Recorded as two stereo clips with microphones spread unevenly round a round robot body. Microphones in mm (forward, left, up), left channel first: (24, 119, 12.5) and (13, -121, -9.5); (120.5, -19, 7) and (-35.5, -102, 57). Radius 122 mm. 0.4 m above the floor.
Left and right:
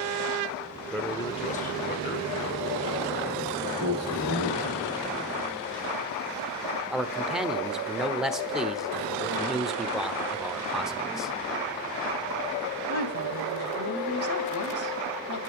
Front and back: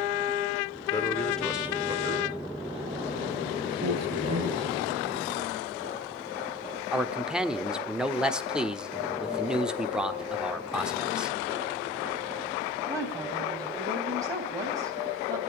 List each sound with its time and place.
0.7 s a man speaking: 10° right, 1.4 m; by 3.5 s 145° left, 3 m
3.6 s a man speaking: 135° left, 8 m
6.9 s a man speaking: 25° right, 1.1 m
12.9 s a woman speaking: 125° left, 3.5 m